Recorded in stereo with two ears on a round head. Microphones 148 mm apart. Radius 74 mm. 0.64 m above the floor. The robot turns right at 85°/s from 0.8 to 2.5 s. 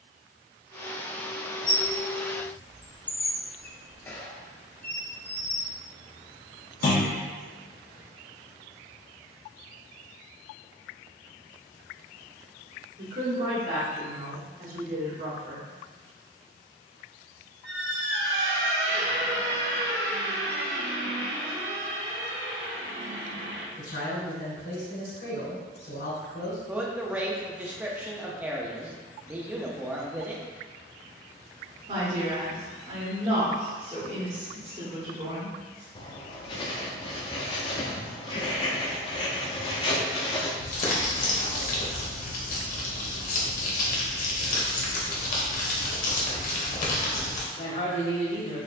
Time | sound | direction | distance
1.7 | a squeak | 15° right (ahead or behind) | 0.6 m
6.8 | a clunk | 60° left (ahead or behind) | 1.2 m
13.0 | a woman speaking | 55° right (ahead or behind) | 2.0 m
17.6 | a squeak | 70° right (ahead or behind) | 0.8 m
23.8 | a man speaking | 60° left (ahead or behind) | 1.8 m
26.7 | a man speaking | 10° right (ahead or behind) | 0.6 m
31.9 | a woman speaking | 35° right (ahead or behind) | 1.8 m
36.0 | writing | 30° left (ahead or behind) | 0.5 m
40.6 | crumpling | 50° left (ahead or behind) | 0.8 m
47.5 | a woman speaking | 45° left (ahead or behind) | 1.2 m